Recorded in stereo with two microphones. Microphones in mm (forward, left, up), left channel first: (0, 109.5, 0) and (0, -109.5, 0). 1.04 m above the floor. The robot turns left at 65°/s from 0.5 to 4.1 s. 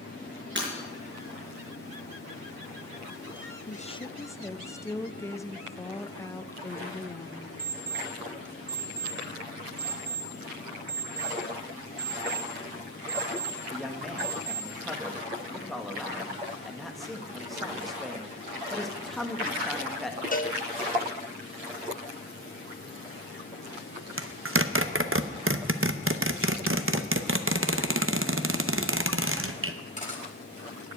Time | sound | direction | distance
0.6 | breaking glass | 55° right (ahead or behind) | 5 m
3.7 | a woman speaking | 40° left (ahead or behind) | 0.6 m
7.6 | an alarm clock | 60° right (ahead or behind) | 2 m
13.7 | a man speaking | centre (ahead or behind) | 1.3 m
20.3 | a cowbell | 35° left (ahead or behind) | 0.8 m
24.2 | a zipper | 65° right (ahead or behind) | 0.7 m
30.0 | cutlery clinking | 35° left (ahead or behind) | 2 m